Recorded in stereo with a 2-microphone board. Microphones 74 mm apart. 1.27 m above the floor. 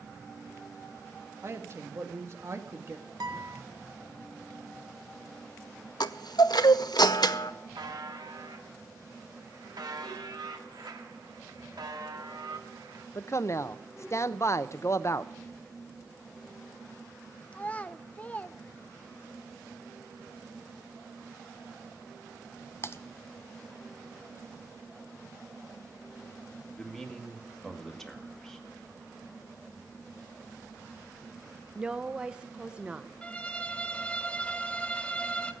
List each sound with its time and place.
1.4 s a woman speaking: 40° right (ahead or behind), 1.7 m
3.2 s a guitar: 65° right (ahead or behind), 1.4 m
6.0 s a chime: 70° left (ahead or behind), 0.7 m
7.8 s a buzzer: 75° right (ahead or behind), 2 m
13.2 s a man speaking: 40° left (ahead or behind), 0.6 m
17.5 s a child speaking: 20° left (ahead or behind), 0.5 m
22.8 s typing on a keyboard: 35° left (ahead or behind), 0.6 m
26.8 s a man speaking: 5° left (ahead or behind), 2 m
31.8 s a woman speaking: 15° right (ahead or behind), 0.8 m
33.2 s a violin: 15° left (ahead or behind), 0.8 m